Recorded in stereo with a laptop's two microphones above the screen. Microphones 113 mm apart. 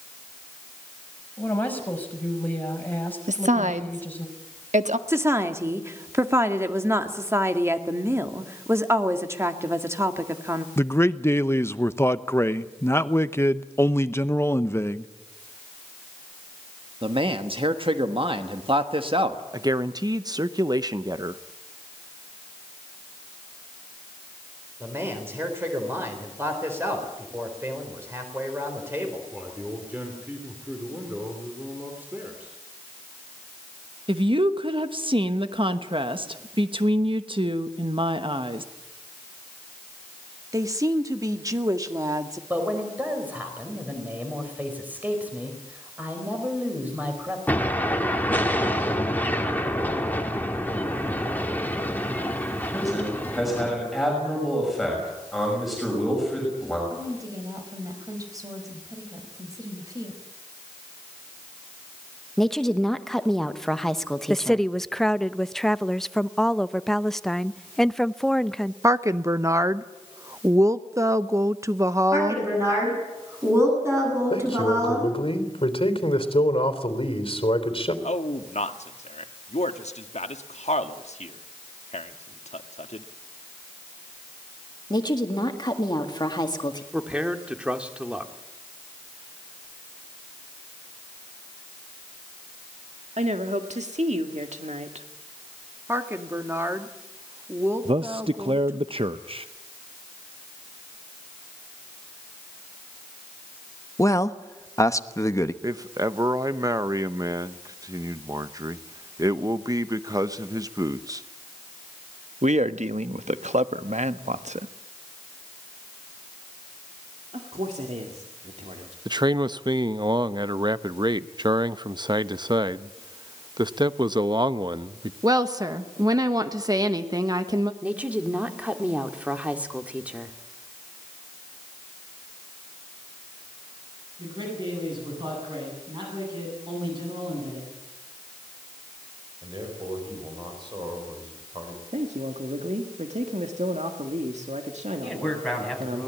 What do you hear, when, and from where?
1.4 s a woman speaking: 15° left (ahead or behind), 6 m
3.3 s a woman speaking: 80° right, 1.3 m
5.1 s a woman speaking: 20° right (ahead or behind), 2 m
10.8 s a man speaking: 20° left (ahead or behind), 0.8 m
17.0 s a man speaking: 45° right (ahead or behind), 1.4 m
19.5 s a woman speaking: 35° right (ahead or behind), 0.8 m
24.8 s a man speaking: 20° right (ahead or behind), 4 m
29.3 s a man speaking: 15° right (ahead or behind), 3 m
34.1 s a woman speaking: 45° right (ahead or behind), 1.1 m
40.5 s a woman speaking: 30° right (ahead or behind), 1.8 m
42.5 s a man speaking: 15° right (ahead or behind), 4 m
47.5 s an explosion: 15° left (ahead or behind), 2.5 m
52.7 s a man speaking: centre (ahead or behind), 6 m
56.9 s a woman speaking: 30° right (ahead or behind), 4.5 m
62.4 s a woman speaking: 5° left (ahead or behind), 1.0 m
64.3 s a woman speaking: 5° left (ahead or behind), 0.7 m
68.8 s a woman speaking: 25° right (ahead or behind), 0.9 m
72.1 s a woman speaking: 25° right (ahead or behind), 9 m
74.3 s a man speaking: 50° left (ahead or behind), 3.5 m
78.0 s a man speaking: 70° left (ahead or behind), 1.6 m
84.9 s a woman speaking: 35° left (ahead or behind), 1.9 m
86.9 s a man speaking: 10° right (ahead or behind), 2.5 m
93.2 s a woman speaking: 75° right (ahead or behind), 2 m
95.9 s a woman speaking: 20° right (ahead or behind), 2.5 m
97.8 s a man speaking: 50° right (ahead or behind), 0.6 m
104.0 s a man speaking: 25° left (ahead or behind), 1.0 m
105.6 s a man speaking: 30° right (ahead or behind), 1.0 m
112.4 s a man speaking: 75° right (ahead or behind), 0.9 m
117.3 s a man speaking: 65° right (ahead or behind), 2.5 m
119.0 s a man speaking: 35° right (ahead or behind), 0.7 m
125.2 s a woman speaking: 30° right (ahead or behind), 1.0 m
127.8 s a woman speaking: 10° right (ahead or behind), 2.5 m
134.2 s a man speaking: 40° right (ahead or behind), 9 m
139.4 s a man speaking: 40° right (ahead or behind), 5 m
141.9 s a man speaking: 70° right (ahead or behind), 2.0 m
145.0 s a man speaking: 5° left (ahead or behind), 7.5 m